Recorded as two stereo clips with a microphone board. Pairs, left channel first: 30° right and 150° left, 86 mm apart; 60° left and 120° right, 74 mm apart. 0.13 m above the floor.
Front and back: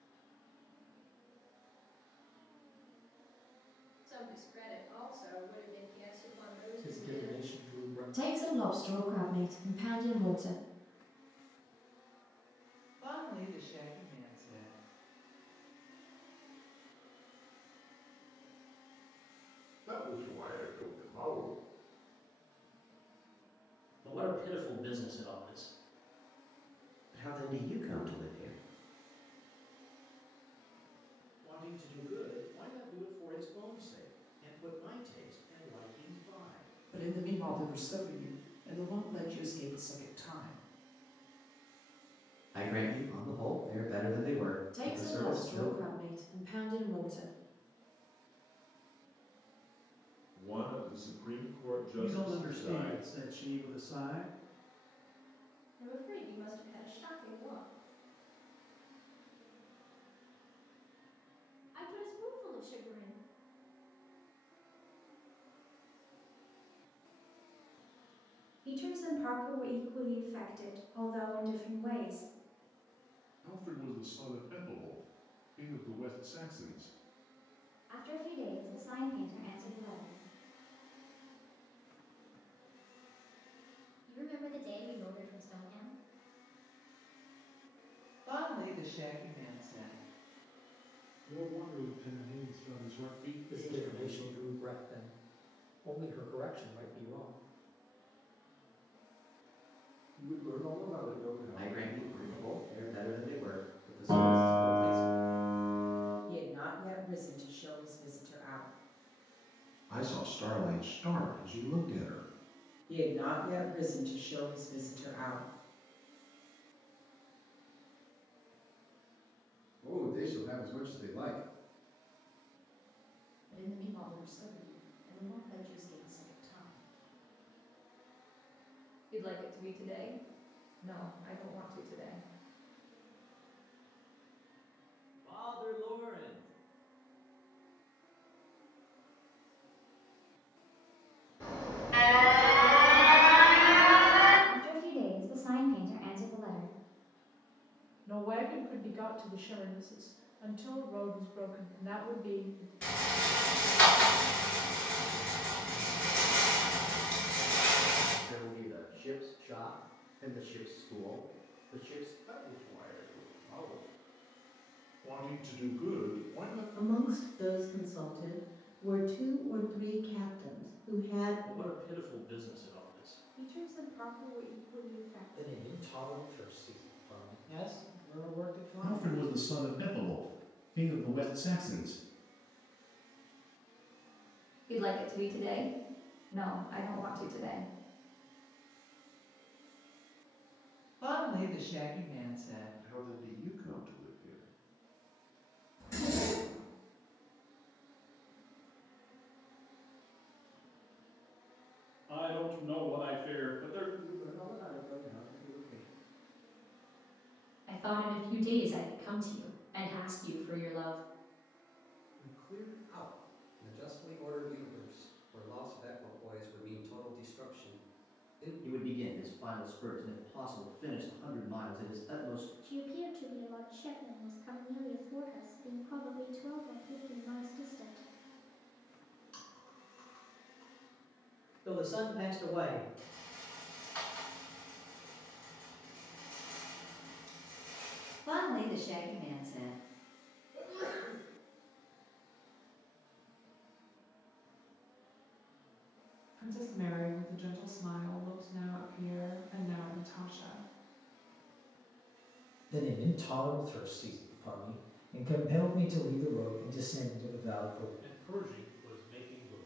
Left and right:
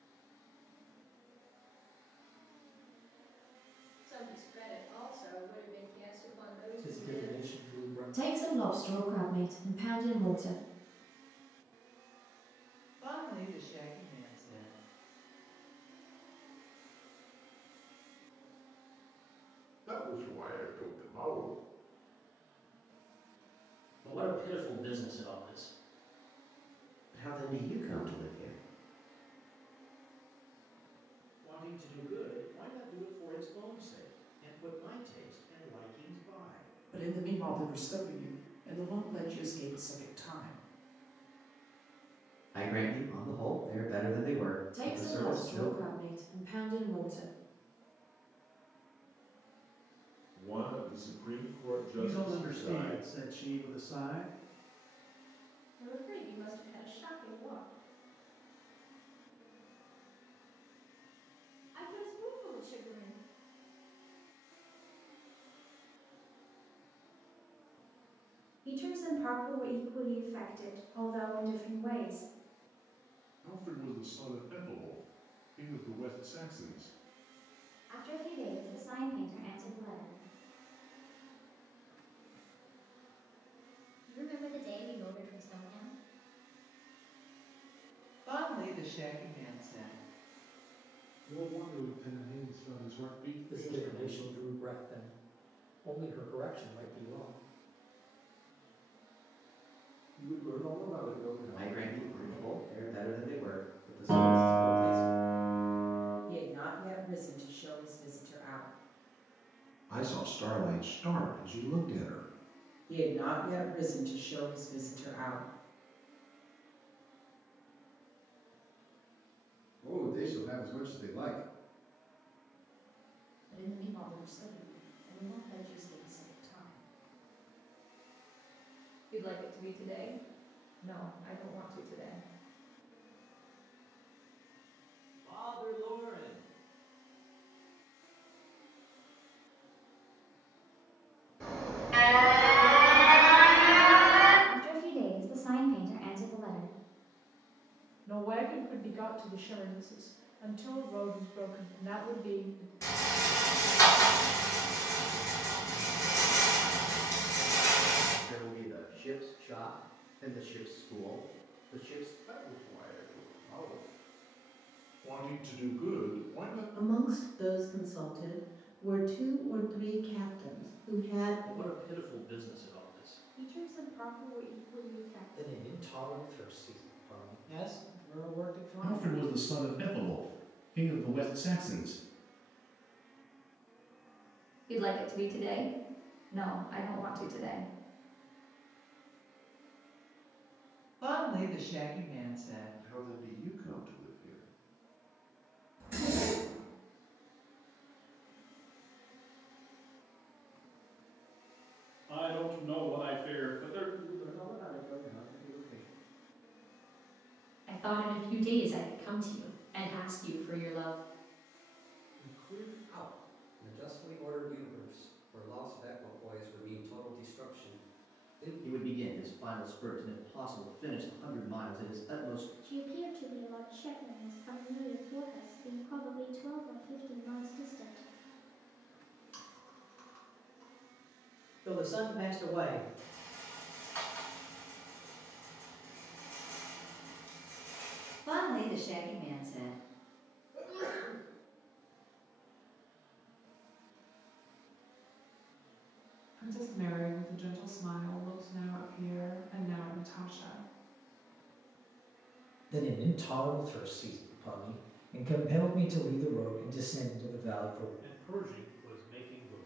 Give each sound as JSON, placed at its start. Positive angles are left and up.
{"t": 4.1, "sound": "a woman speaking", "azimuth_deg": 75, "distance_m": 1.8}
{"t": 6.8, "sound": "a man speaking", "azimuth_deg": -115, "distance_m": 1.4}
{"t": 8.1, "sound": "a woman speaking", "azimuth_deg": 65, "distance_m": 1.9}
{"t": 13.0, "sound": "a woman speaking", "azimuth_deg": -5, "distance_m": 1.6}
{"t": 19.9, "sound": "a man speaking", "azimuth_deg": 155, "distance_m": 1.2}
{"t": 24.0, "sound": "a man speaking", "azimuth_deg": 75, "distance_m": 1.8}
{"t": 27.1, "sound": "a man speaking", "azimuth_deg": 75, "distance_m": 1.2}
{"t": 31.4, "sound": "a man speaking", "azimuth_deg": -115, "distance_m": 1.8}
{"t": 36.9, "sound": "a woman speaking", "azimuth_deg": -45, "distance_m": 1.6}
{"t": 42.5, "sound": "a man speaking", "azimuth_deg": 80, "distance_m": 1.3}
{"t": 44.7, "sound": "a woman speaking", "azimuth_deg": 45, "distance_m": 1.3}
{"t": 50.4, "sound": "a man speaking", "azimuth_deg": -120, "distance_m": 1.4}
{"t": 52.0, "sound": "a man speaking", "azimuth_deg": 90, "distance_m": 1.6}
{"t": 55.8, "sound": "a woman speaking", "azimuth_deg": -10, "distance_m": 1.8}
{"t": 61.7, "sound": "a woman speaking", "azimuth_deg": -150, "distance_m": 1.4}
{"t": 68.7, "sound": "a woman speaking", "azimuth_deg": -130, "distance_m": 1.3}
{"t": 73.4, "sound": "a man speaking", "azimuth_deg": -165, "distance_m": 1.6}
{"t": 77.9, "sound": "a woman speaking", "azimuth_deg": 155, "distance_m": 1.5}
{"t": 84.1, "sound": "a woman speaking", "azimuth_deg": -25, "distance_m": 1.2}
{"t": 88.3, "sound": "a woman speaking", "azimuth_deg": 140, "distance_m": 1.3}
{"t": 91.3, "sound": "a man speaking", "azimuth_deg": 85, "distance_m": 1.3}
{"t": 93.5, "sound": "a man speaking", "azimuth_deg": -150, "distance_m": 1.1}
{"t": 100.2, "sound": "a man speaking", "azimuth_deg": -110, "distance_m": 1.2}
{"t": 101.6, "sound": "a man speaking", "azimuth_deg": 50, "distance_m": 1.3}
{"t": 104.1, "sound": "a piano", "azimuth_deg": 165, "distance_m": 1.1}
{"t": 106.3, "sound": "a woman speaking", "azimuth_deg": 60, "distance_m": 1.9}
{"t": 109.9, "sound": "a man speaking", "azimuth_deg": 35, "distance_m": 1.2}
{"t": 112.9, "sound": "a woman speaking", "azimuth_deg": 40, "distance_m": 1.8}
{"t": 119.8, "sound": "a man speaking", "azimuth_deg": 15, "distance_m": 1.6}
{"t": 123.5, "sound": "a woman speaking", "azimuth_deg": 45, "distance_m": 1.6}
{"t": 129.1, "sound": "a woman speaking", "azimuth_deg": 70, "distance_m": 1.6}
{"t": 135.2, "sound": "a man speaking", "azimuth_deg": -125, "distance_m": 1.1}
{"t": 141.4, "sound": "an alarm", "azimuth_deg": 0, "distance_m": 1.5}
{"t": 144.5, "sound": "a woman speaking", "azimuth_deg": 140, "distance_m": 1.1}
{"t": 148.1, "sound": "a woman speaking", "azimuth_deg": -165, "distance_m": 1.0}
{"t": 152.8, "sound": "a rattle", "azimuth_deg": 40, "distance_m": 0.9}
{"t": 158.2, "sound": "a man speaking", "azimuth_deg": 135, "distance_m": 1.8}
{"t": 162.3, "sound": "a man speaking", "azimuth_deg": -5, "distance_m": 1.7}
{"t": 165.0, "sound": "a man speaking", "azimuth_deg": -105, "distance_m": 1.5}
{"t": 166.7, "sound": "a woman speaking", "azimuth_deg": -15, "distance_m": 1.3}
{"t": 171.4, "sound": "a man speaking", "azimuth_deg": 40, "distance_m": 1.8}
{"t": 173.4, "sound": "a woman speaking", "azimuth_deg": -50, "distance_m": 1.6}
{"t": 175.3, "sound": "a man speaking", "azimuth_deg": -55, "distance_m": 1.2}
{"t": 177.5, "sound": "a man speaking", "azimuth_deg": -35, "distance_m": 1.0}
{"t": 178.8, "sound": "a man speaking", "azimuth_deg": -15, "distance_m": 1.5}
{"t": 184.7, "sound": "a woman speaking", "azimuth_deg": -30, "distance_m": 1.3}
{"t": 191.0, "sound": "a woman speaking", "azimuth_deg": -25, "distance_m": 1.2}
{"t": 192.8, "sound": "a man speaking", "azimuth_deg": 95, "distance_m": 1.1}
{"t": 195.8, "sound": "a zipper", "azimuth_deg": -70, "distance_m": 1.1}
{"t": 202.1, "sound": "a man speaking", "azimuth_deg": -170, "distance_m": 1.8}
{"t": 203.9, "sound": "a man speaking", "azimuth_deg": 125, "distance_m": 1.5}
{"t": 207.7, "sound": "a woman speaking", "azimuth_deg": 125, "distance_m": 1.4}
{"t": 212.2, "sound": "a man speaking", "azimuth_deg": -90, "distance_m": 1.2}
{"t": 213.6, "sound": "a man speaking", "azimuth_deg": -95, "distance_m": 1.2}
{"t": 218.6, "sound": "a man speaking", "azimuth_deg": 20, "distance_m": 1.7}
{"t": 222.6, "sound": "a woman speaking", "azimuth_deg": 40, "distance_m": 1.1}
{"t": 229.3, "sound": "chewing", "azimuth_deg": 30, "distance_m": 1.6}
{"t": 231.7, "sound": "a man speaking", "azimuth_deg": -100, "distance_m": 1.4}
{"t": 233.0, "sound": "a rattle", "azimuth_deg": 25, "distance_m": 0.8}
{"t": 238.3, "sound": "a woman speaking", "azimuth_deg": -170, "distance_m": 1.7}
{"t": 240.5, "sound": "a sneeze", "azimuth_deg": 120, "distance_m": 1.7}
{"t": 246.4, "sound": "a woman speaking", "azimuth_deg": 10, "distance_m": 1.1}
{"t": 252.7, "sound": "a man speaking", "azimuth_deg": -20, "distance_m": 1.6}
{"t": 258.0, "sound": "a man speaking", "azimuth_deg": -110, "distance_m": 1.9}